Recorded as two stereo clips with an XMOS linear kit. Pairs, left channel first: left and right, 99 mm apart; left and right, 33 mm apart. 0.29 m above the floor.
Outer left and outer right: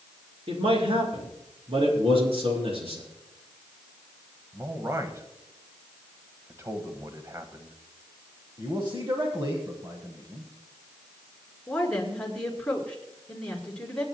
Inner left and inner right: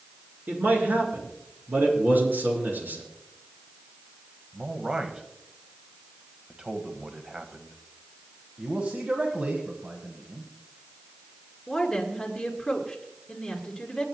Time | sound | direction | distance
0.5 | a man speaking | 75° right (ahead or behind) | 4 m
4.5 | a man speaking | 30° right (ahead or behind) | 1.5 m
8.6 | a man speaking | 50° right (ahead or behind) | 1.6 m
11.7 | a woman speaking | 10° left (ahead or behind) | 3 m